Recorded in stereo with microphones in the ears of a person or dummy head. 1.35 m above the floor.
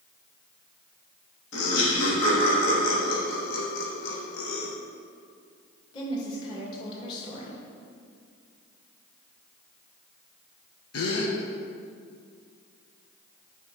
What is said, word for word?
Then Missus Cutter told her story.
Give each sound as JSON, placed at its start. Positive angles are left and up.
{"t": 1.5, "sound": "laughter", "side_deg": 85, "distance_m": 2.5}
{"t": 5.9, "sound": "a woman speaking", "side_deg": 30, "distance_m": 1.9}
{"t": 10.9, "sound": "a gasp", "side_deg": 75, "distance_m": 1.1}